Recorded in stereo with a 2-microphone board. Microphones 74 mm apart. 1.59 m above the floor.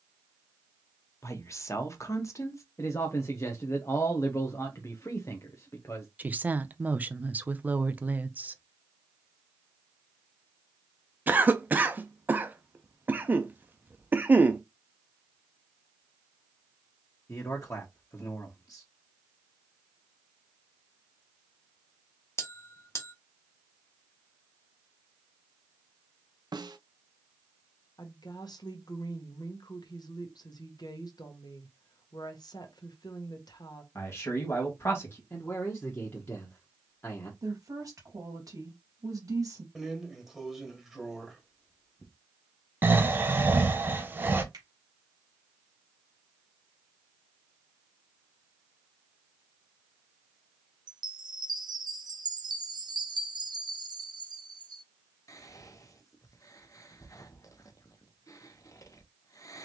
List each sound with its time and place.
1.2 s a woman speaking: 40° left (ahead or behind), 1.0 m
2.8 s a man speaking: 40° left (ahead or behind), 0.8 m
6.2 s a woman speaking: 25° right (ahead or behind), 0.5 m
11.3 s a cough: 25° right (ahead or behind), 0.6 m
17.3 s a man speaking: 45° left (ahead or behind), 1.1 m
22.4 s a bell: 40° left (ahead or behind), 1.2 m
26.5 s a snare drum: 70° right (ahead or behind), 0.5 m
28.0 s a woman speaking: 65° left (ahead or behind), 1.1 m
34.0 s a man speaking: 35° left (ahead or behind), 1.9 m
35.3 s a man speaking: 30° left (ahead or behind), 0.9 m
37.4 s a woman speaking: 50° right (ahead or behind), 2 m
39.8 s a drawer: centre (ahead or behind), 1.3 m
42.8 s snoring: 25° right (ahead or behind), 0.7 m
44.5 s a finger snap: 60° right (ahead or behind), 1.4 m
50.9 s a chime: 75° right (ahead or behind), 0.5 m
55.3 s whispering: 50° left (ahead or behind), 0.9 m